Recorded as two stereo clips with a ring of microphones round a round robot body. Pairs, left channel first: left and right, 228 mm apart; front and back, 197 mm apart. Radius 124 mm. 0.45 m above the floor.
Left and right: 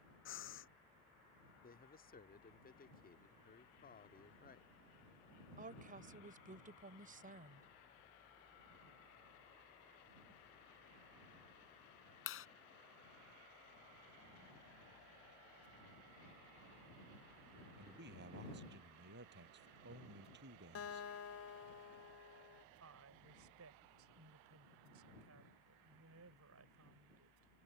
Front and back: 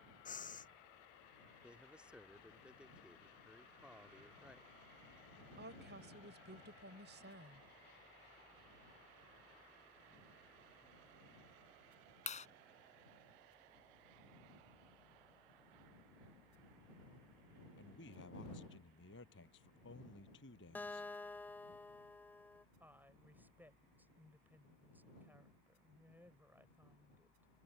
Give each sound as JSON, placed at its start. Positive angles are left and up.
{"t": 0.2, "sound": "breathing", "azimuth_deg": 50}
{"t": 1.6, "sound": "a man speaking", "azimuth_deg": 100}
{"t": 5.6, "sound": "a woman speaking", "azimuth_deg": -145}
{"t": 12.3, "sound": "a clap", "azimuth_deg": 55}
{"t": 17.8, "sound": "a man speaking", "azimuth_deg": -45}
{"t": 20.8, "sound": "a guitar", "azimuth_deg": 80}
{"t": 22.8, "sound": "a woman speaking", "azimuth_deg": -100}